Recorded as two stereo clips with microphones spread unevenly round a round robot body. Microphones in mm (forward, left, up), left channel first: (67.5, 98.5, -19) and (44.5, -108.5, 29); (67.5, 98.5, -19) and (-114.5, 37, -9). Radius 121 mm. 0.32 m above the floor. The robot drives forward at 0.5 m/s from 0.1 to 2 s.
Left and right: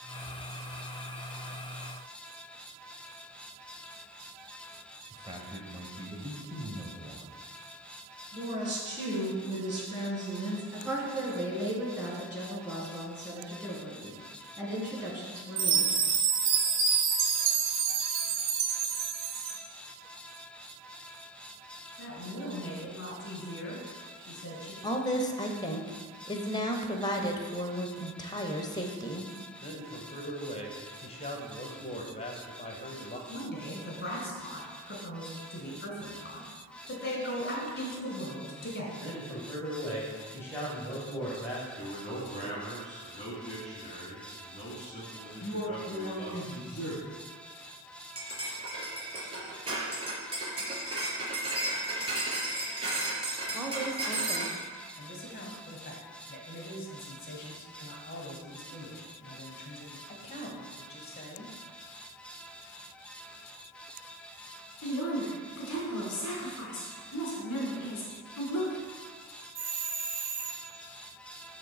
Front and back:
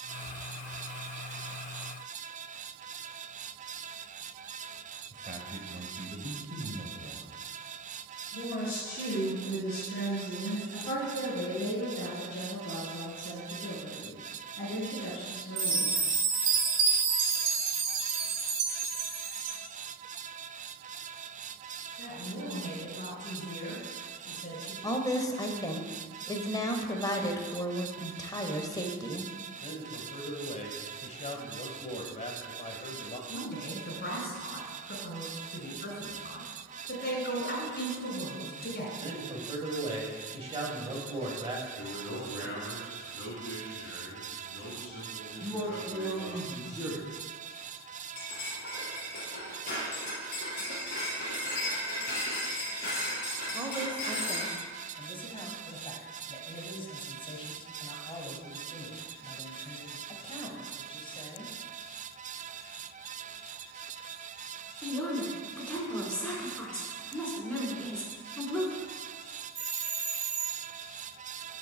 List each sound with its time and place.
5.1 s a man speaking: straight behind, 1.1 m
8.3 s a woman speaking: 35° right, 4.5 m
10.7 s a woman speaking: 15° right, 3.5 m
15.6 s a chime: 120° right, 1.2 m
22.0 s a woman speaking: 65° left, 2.5 m
24.8 s a woman speaking: 70° left, 0.9 m
29.6 s a man speaking: 55° left, 1.4 m
33.3 s a woman speaking: 50° left, 2.5 m
39.0 s a man speaking: 150° left, 1.9 m
41.8 s a man speaking: 20° left, 3 m
45.4 s a man speaking: 125° left, 3.5 m
48.1 s cutlery clinking: 35° right, 3.5 m
53.5 s a woman speaking: 170° left, 1.0 m
55.0 s a man speaking: 75° left, 1.8 m
60.1 s a woman speaking: 65° left, 1.6 m
64.8 s a woman speaking: 105° left, 3.5 m
69.5 s a doorbell: 115° right, 2.5 m